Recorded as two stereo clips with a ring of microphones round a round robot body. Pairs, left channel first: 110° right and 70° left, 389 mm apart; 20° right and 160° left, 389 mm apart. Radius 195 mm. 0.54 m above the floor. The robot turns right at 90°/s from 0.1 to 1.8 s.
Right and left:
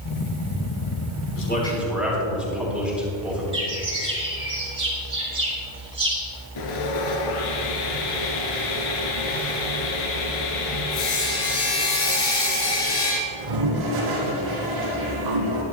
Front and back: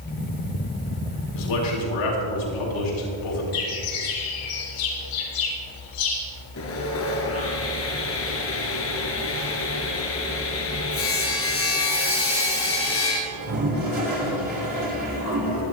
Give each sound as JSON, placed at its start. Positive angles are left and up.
{"t": 1.4, "sound": "a man speaking", "azimuth_deg": -60, "distance_m": 6.0}
{"t": 3.5, "sound": "a bird", "azimuth_deg": -10, "distance_m": 4.0}
{"t": 6.6, "sound": "sawing", "azimuth_deg": -80, "distance_m": 2.5}
{"t": 13.3, "sound": "a toilet flushing", "azimuth_deg": 100, "distance_m": 5.0}